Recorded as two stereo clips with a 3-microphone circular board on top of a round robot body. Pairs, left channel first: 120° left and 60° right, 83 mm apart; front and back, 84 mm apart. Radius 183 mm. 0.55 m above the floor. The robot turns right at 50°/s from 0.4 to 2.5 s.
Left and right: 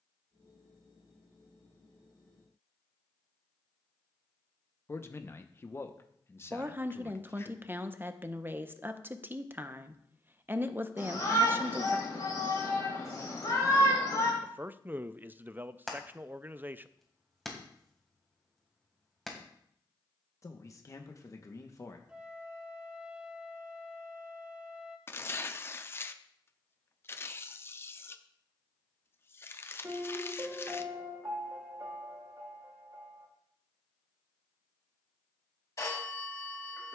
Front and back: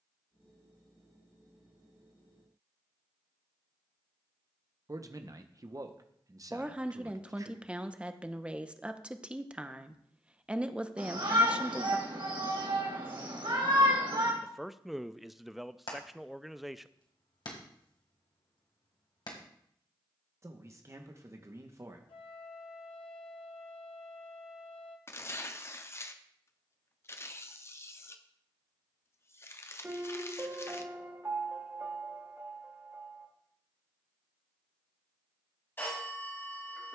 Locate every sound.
4.9 s a man speaking: 165° left, 0.9 m
6.5 s a woman speaking: 110° right, 0.9 m
11.0 s a shout: 165° left, 4.5 m
14.4 s a man speaking: 95° right, 0.6 m
15.9 s hammering: 35° left, 1.8 m
20.4 s a man speaking: 145° left, 1.0 m
22.1 s a flute: 20° left, 1.0 m
25.1 s tearing paper: 60° left, 0.7 m
29.8 s a piano: 115° right, 1.5 m
35.8 s a phone ringing: 65° left, 2.5 m